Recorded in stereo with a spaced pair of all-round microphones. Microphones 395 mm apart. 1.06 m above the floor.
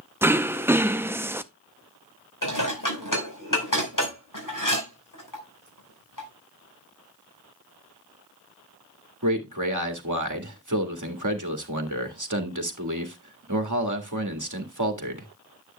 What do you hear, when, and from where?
0.2 s throat clearing: 5° right (ahead or behind), 0.5 m
2.4 s dishes clattering: 50° left (ahead or behind), 4.5 m
9.2 s a man speaking: 50° right (ahead or behind), 1.8 m